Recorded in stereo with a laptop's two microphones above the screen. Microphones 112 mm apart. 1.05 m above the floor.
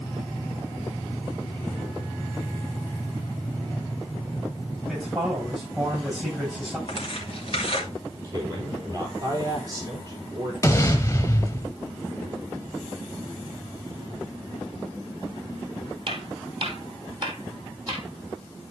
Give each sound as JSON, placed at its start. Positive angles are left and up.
{"t": 4.9, "sound": "a man speaking", "side_deg": -5, "distance_m": 7.5}
{"t": 6.9, "sound": "tearing paper", "side_deg": 60, "distance_m": 2.5}
{"t": 8.2, "sound": "a man speaking", "side_deg": -35, "distance_m": 4.0}
{"t": 10.6, "sound": "an explosion", "side_deg": 30, "distance_m": 0.9}
{"t": 16.1, "sound": "footsteps", "side_deg": -50, "distance_m": 1.8}